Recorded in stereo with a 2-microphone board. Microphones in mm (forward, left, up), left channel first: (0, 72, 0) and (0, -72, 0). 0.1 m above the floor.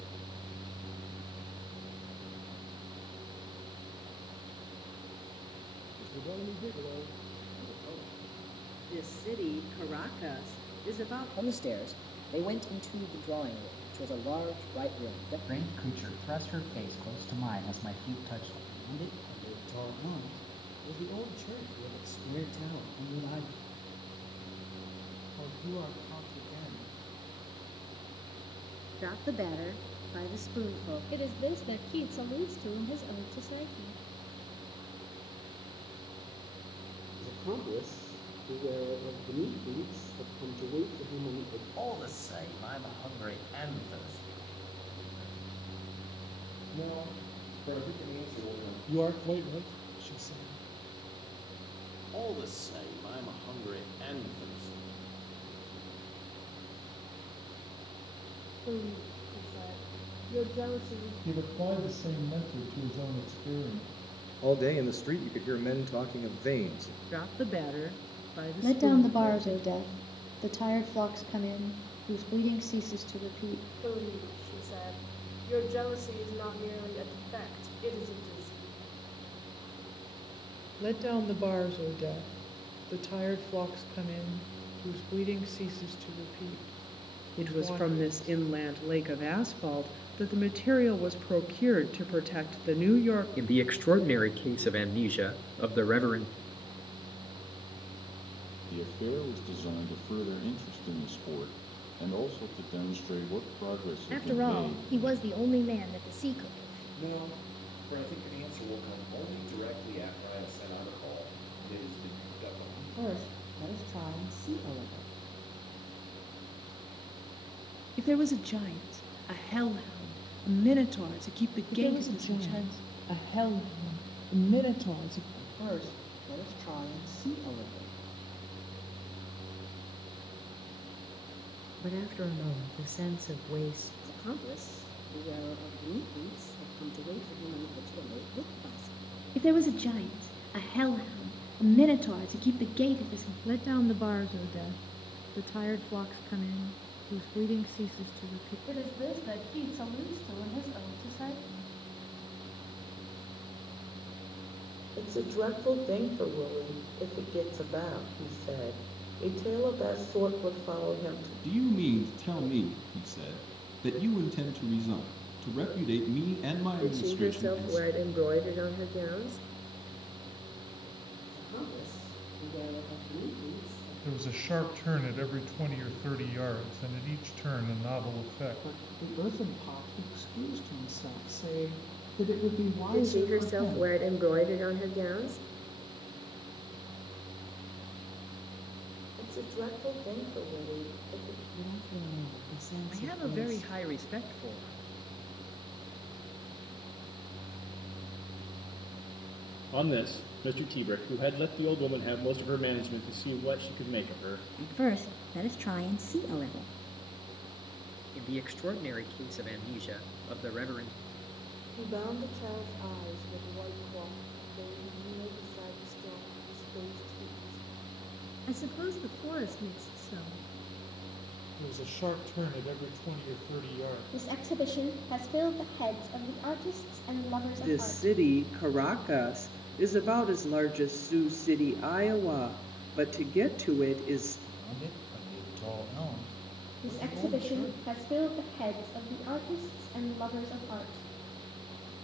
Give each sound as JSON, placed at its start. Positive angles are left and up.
{"t": 6.0, "sound": "a man speaking", "side_deg": 30, "distance_m": 1.6}
{"t": 8.8, "sound": "a woman speaking", "side_deg": 0, "distance_m": 1.7}
{"t": 11.4, "sound": "a man speaking", "side_deg": 20, "distance_m": 1.9}
{"t": 15.5, "sound": "a man speaking", "side_deg": 10, "distance_m": 3.5}
{"t": 18.7, "sound": "a man speaking", "side_deg": 60, "distance_m": 4.0}
{"t": 25.4, "sound": "a man speaking", "side_deg": 30, "distance_m": 3.5}
{"t": 29.0, "sound": "a woman speaking", "side_deg": -20, "distance_m": 1.1}
{"t": 31.1, "sound": "a woman speaking", "side_deg": 40, "distance_m": 1.5}
{"t": 37.2, "sound": "a woman speaking", "side_deg": -20, "distance_m": 2.5}
{"t": 41.8, "sound": "a man speaking", "side_deg": 20, "distance_m": 6.5}
{"t": 46.7, "sound": "a man speaking", "side_deg": 65, "distance_m": 7.0}
{"t": 48.9, "sound": "a man speaking", "side_deg": 50, "distance_m": 3.5}
{"t": 52.1, "sound": "a man speaking", "side_deg": -5, "distance_m": 4.0}
{"t": 58.7, "sound": "a woman speaking", "side_deg": 5, "distance_m": 3.0}
{"t": 61.2, "sound": "a man speaking", "side_deg": -25, "distance_m": 3.0}
{"t": 64.4, "sound": "a man speaking", "side_deg": 25, "distance_m": 1.7}
{"t": 67.1, "sound": "a woman speaking", "side_deg": 10, "distance_m": 1.1}
{"t": 68.6, "sound": "a woman speaking", "side_deg": 20, "distance_m": 2.5}
{"t": 73.8, "sound": "a woman speaking", "side_deg": 20, "distance_m": 6.0}
{"t": 80.8, "sound": "a woman speaking", "side_deg": 5, "distance_m": 2.0}
{"t": 87.4, "sound": "a woman speaking", "side_deg": -5, "distance_m": 1.5}
{"t": 93.4, "sound": "a man speaking", "side_deg": 10, "distance_m": 1.2}
{"t": 98.7, "sound": "a man speaking", "side_deg": 50, "distance_m": 3.0}
{"t": 104.1, "sound": "a woman speaking", "side_deg": 0, "distance_m": 2.0}
{"t": 107.0, "sound": "a man speaking", "side_deg": 75, "distance_m": 7.0}
{"t": 112.7, "sound": "a woman speaking", "side_deg": -25, "distance_m": 5.5}
{"t": 118.0, "sound": "a woman speaking", "side_deg": 0, "distance_m": 1.3}
{"t": 121.7, "sound": "a woman speaking", "side_deg": 30, "distance_m": 1.9}
{"t": 125.3, "sound": "a woman speaking", "side_deg": 35, "distance_m": 4.5}
{"t": 131.8, "sound": "a woman speaking", "side_deg": -15, "distance_m": 1.6}
{"t": 134.0, "sound": "a woman speaking", "side_deg": 20, "distance_m": 2.0}
{"t": 139.3, "sound": "a woman speaking", "side_deg": 10, "distance_m": 1.8}
{"t": 143.4, "sound": "a woman speaking", "side_deg": 15, "distance_m": 1.1}
{"t": 148.7, "sound": "a woman speaking", "side_deg": 15, "distance_m": 4.5}
{"t": 155.0, "sound": "a woman speaking", "side_deg": -10, "distance_m": 4.5}
{"t": 161.4, "sound": "a man speaking", "side_deg": -5, "distance_m": 2.5}
{"t": 166.8, "sound": "a woman speaking", "side_deg": -25, "distance_m": 1.5}
{"t": 171.3, "sound": "a woman speaking", "side_deg": 55, "distance_m": 8.5}
{"t": 174.0, "sound": "a man speaking", "side_deg": -5, "distance_m": 2.0}
{"t": 178.6, "sound": "a woman speaking", "side_deg": 45, "distance_m": 5.0}
{"t": 182.9, "sound": "a woman speaking", "side_deg": -20, "distance_m": 1.7}
{"t": 189.2, "sound": "a woman speaking", "side_deg": -10, "distance_m": 5.5}
{"t": 191.5, "sound": "a woman speaking", "side_deg": 50, "distance_m": 3.0}
{"t": 192.9, "sound": "a man speaking", "side_deg": 0, "distance_m": 1.6}
{"t": 199.7, "sound": "a man speaking", "side_deg": 35, "distance_m": 2.0}
{"t": 204.6, "sound": "a woman speaking", "side_deg": 15, "distance_m": 1.5}
{"t": 208.2, "sound": "a man speaking", "side_deg": 5, "distance_m": 1.2}
{"t": 211.8, "sound": "a woman speaking", "side_deg": -20, "distance_m": 3.0}
{"t": 218.5, "sound": "a woman speaking", "side_deg": 20, "distance_m": 1.6}
{"t": 221.6, "sound": "a man speaking", "side_deg": 60, "distance_m": 3.5}
{"t": 224.1, "sound": "a woman speaking", "side_deg": 30, "distance_m": 3.5}
{"t": 227.6, "sound": "a woman speaking", "side_deg": -15, "distance_m": 1.6}
{"t": 234.5, "sound": "a man speaking", "side_deg": 10, "distance_m": 3.0}
{"t": 236.8, "sound": "a woman speaking", "side_deg": 0, "distance_m": 4.0}